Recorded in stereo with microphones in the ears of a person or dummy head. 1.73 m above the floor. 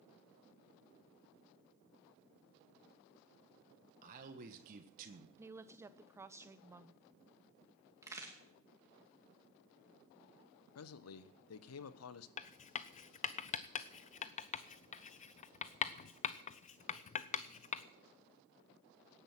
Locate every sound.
4.0 s a man speaking: 45° right (ahead or behind), 1.4 m
5.4 s a woman speaking: 15° right (ahead or behind), 0.8 m
8.0 s a crack: 20° right (ahead or behind), 2.5 m
10.8 s a man speaking: 75° left (ahead or behind), 1.1 m
12.4 s writing: 35° left (ahead or behind), 0.6 m